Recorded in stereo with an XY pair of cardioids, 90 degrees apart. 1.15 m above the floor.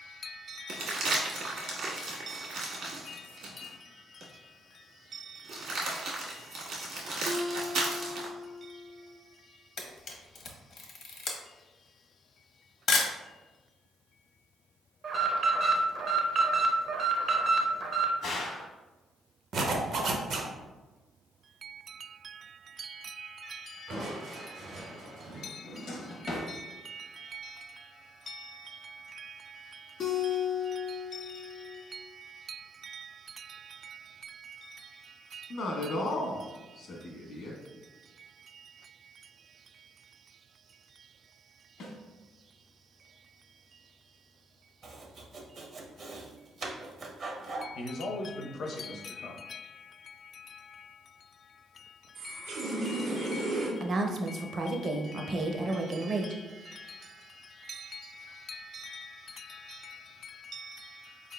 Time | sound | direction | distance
0.7 | crumpling | 65° right | 1.4 m
7.3 | a guitar | 45° right | 0.5 m
9.8 | a camera shutter | 65° left | 0.9 m
15.0 | an alarm | 50° right | 0.7 m
18.2 | a gunshot | 70° left | 1.1 m
19.5 | a zipper | 60° right | 0.7 m
23.9 | crushing | 70° right | 1.8 m
25.6 | a drawer | 65° left | 0.9 m
30.0 | a guitar | 70° left | 1.3 m
35.5 | a man speaking | 65° left | 1.1 m
41.8 | a snare drum | 70° left | 1.2 m
44.8 | chopping | 50° right | 0.7 m
47.8 | a man speaking | 65° left | 0.8 m
52.1 | a running tap | 65° right | 1.5 m
53.8 | a woman speaking | 45° right | 0.7 m